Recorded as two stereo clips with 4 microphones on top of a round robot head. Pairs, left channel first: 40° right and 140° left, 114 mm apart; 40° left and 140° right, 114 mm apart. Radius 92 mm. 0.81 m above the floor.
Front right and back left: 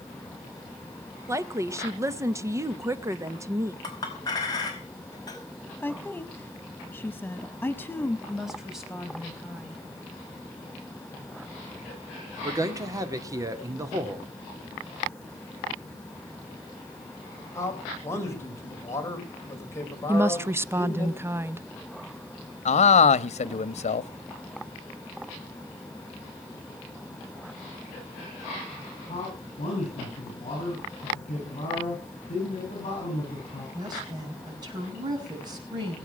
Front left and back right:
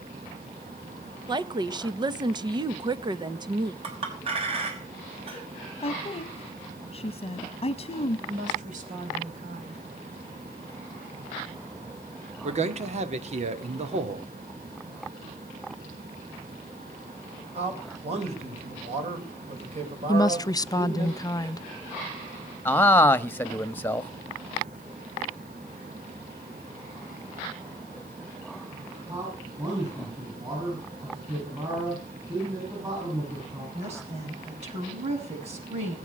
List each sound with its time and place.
1.3 s a woman speaking: 170° right, 1.3 m
3.8 s a clink: 100° right, 4.5 m
5.8 s a woman speaking: 30° left, 1.1 m
8.3 s a woman speaking: 135° right, 4.5 m
12.4 s a man speaking: 160° right, 2 m
17.6 s a man speaking: 110° right, 5 m
20.1 s a woman speaking: 80° left, 0.6 m
22.6 s a man speaking: 30° right, 1.1 m
29.1 s a man speaking: 80° right, 9 m
33.8 s a woman speaking: 170° right, 7.5 m